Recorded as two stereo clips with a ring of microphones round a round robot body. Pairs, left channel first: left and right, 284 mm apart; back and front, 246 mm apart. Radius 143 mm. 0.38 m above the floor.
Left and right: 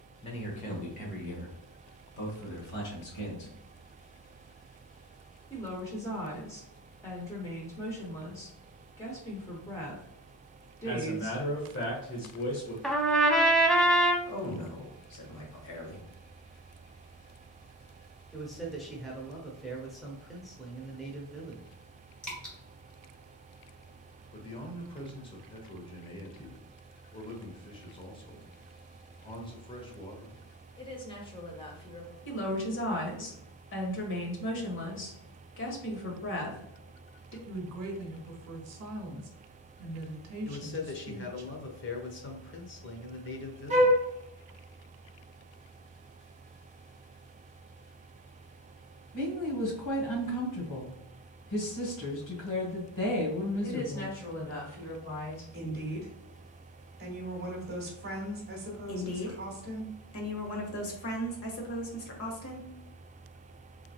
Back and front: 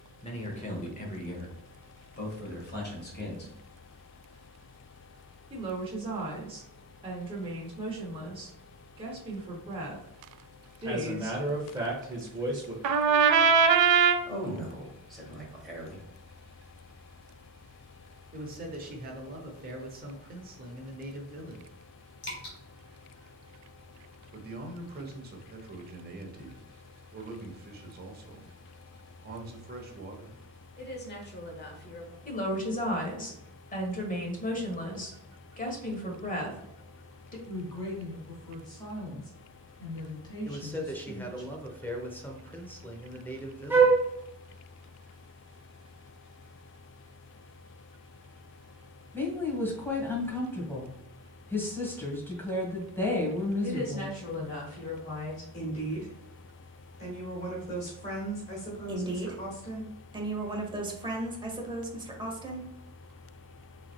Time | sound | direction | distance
0.2 | a man speaking | 140° left | 1.2 m
5.5 | a woman speaking | 25° left | 1.1 m
10.8 | a man speaking | 65° left | 1.3 m
12.8 | a trumpet | straight ahead | 0.6 m
14.2 | a man speaking | 90° left | 2 m
18.3 | a man speaking | straight ahead | 0.9 m
22.2 | dripping | 175° left | 1.6 m
24.3 | a man speaking | 25° left | 1.1 m
30.8 | a woman speaking | 155° left | 1.3 m
32.2 | a woman speaking | 130° left | 1.5 m
37.5 | a woman speaking | 110° right | 1.3 m
40.5 | a man speaking | 100° left | 0.9 m
43.7 | a flute | 70° right | 0.7 m
49.1 | a woman speaking | 100° left | 1.9 m
53.6 | a woman speaking | 135° left | 1.9 m
55.5 | a woman speaking | 125° right | 1.4 m
58.9 | a woman speaking | 65° left | 1.4 m